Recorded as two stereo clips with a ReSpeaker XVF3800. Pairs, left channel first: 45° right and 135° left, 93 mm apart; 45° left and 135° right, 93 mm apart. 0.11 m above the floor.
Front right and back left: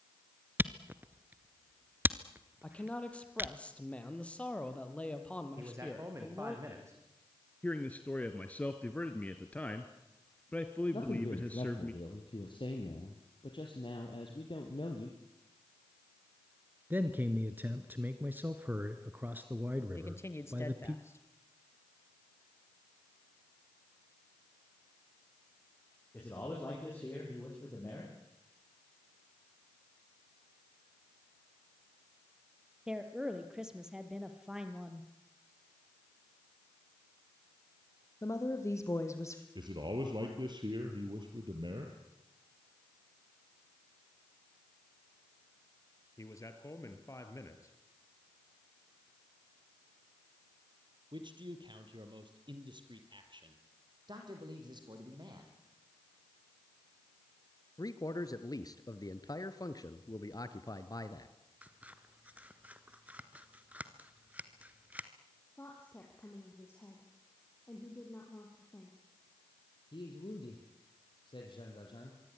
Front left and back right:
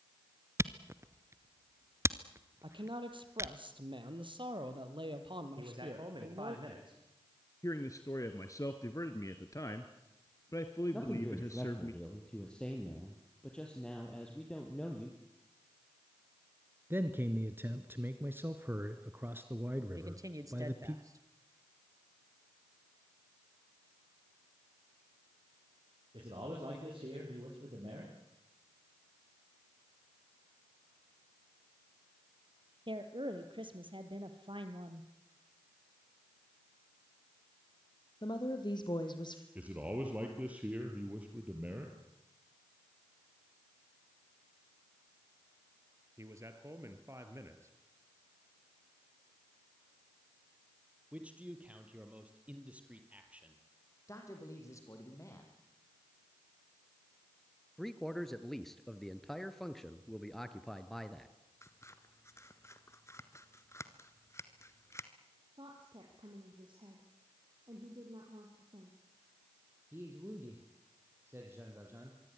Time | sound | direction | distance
0.6 | a camera shutter | 170° right | 0.9 m
2.6 | a man speaking | 120° right | 3 m
5.6 | a man speaking | 165° right | 5 m
7.6 | a man speaking | 20° left | 1.4 m
10.9 | a man speaking | 35° right | 3 m
16.9 | a man speaking | 175° right | 1.3 m
19.9 | a man speaking | 95° right | 2.0 m
26.1 | a man speaking | 110° right | 6.5 m
32.9 | a woman speaking | 145° right | 2.5 m
38.2 | a woman speaking | 10° left | 3.5 m
39.5 | a man speaking | 150° left | 3 m
46.2 | a man speaking | 90° right | 2.5 m
51.1 | a man speaking | 150° left | 3.5 m
54.1 | a man speaking | 100° left | 5.5 m
57.8 | a man speaking | 40° right | 1.7 m
61.6 | scissors | 70° left | 1.4 m
65.6 | a woman speaking | 110° right | 4 m
69.9 | a man speaking | 70° right | 4 m